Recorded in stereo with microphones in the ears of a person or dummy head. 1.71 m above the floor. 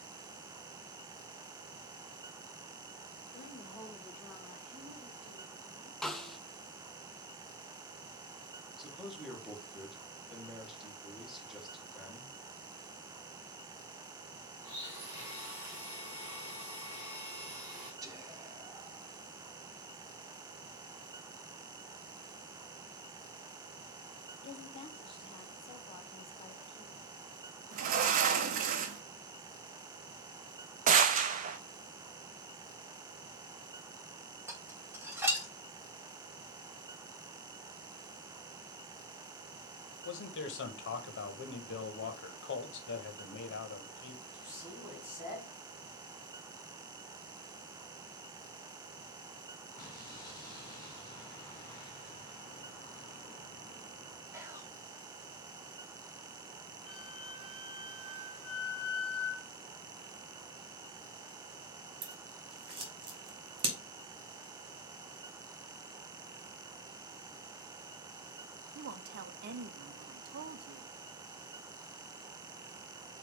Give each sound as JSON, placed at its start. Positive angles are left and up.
{"t": 3.3, "sound": "a woman speaking", "side_deg": 40, "distance_m": 1.3}
{"t": 6.0, "sound": "a snare drum", "side_deg": 5, "distance_m": 0.6}
{"t": 8.8, "sound": "a man speaking", "side_deg": 0, "distance_m": 1.8}
{"t": 14.6, "sound": "a blender", "side_deg": -25, "distance_m": 1.8}
{"t": 18.0, "sound": "whispering", "side_deg": -15, "distance_m": 1.5}
{"t": 24.4, "sound": "a woman speaking", "side_deg": 30, "distance_m": 0.8}
{"t": 27.7, "sound": "a sliding door", "side_deg": -50, "distance_m": 0.7}
{"t": 30.9, "sound": "a gunshot", "side_deg": -45, "distance_m": 0.6}
{"t": 34.5, "sound": "dishes clattering", "side_deg": -10, "distance_m": 1.0}
{"t": 40.0, "sound": "a man speaking", "side_deg": 70, "distance_m": 1.6}
{"t": 44.3, "sound": "a man speaking", "side_deg": -15, "distance_m": 3.5}
{"t": 49.8, "sound": "an explosion", "side_deg": 20, "distance_m": 3.0}
{"t": 54.3, "sound": "whispering", "side_deg": -20, "distance_m": 1.4}
{"t": 56.9, "sound": "a flute", "side_deg": 5, "distance_m": 4.5}
{"t": 62.0, "sound": "scissors", "side_deg": -35, "distance_m": 1.9}
{"t": 68.8, "sound": "a woman speaking", "side_deg": -60, "distance_m": 0.6}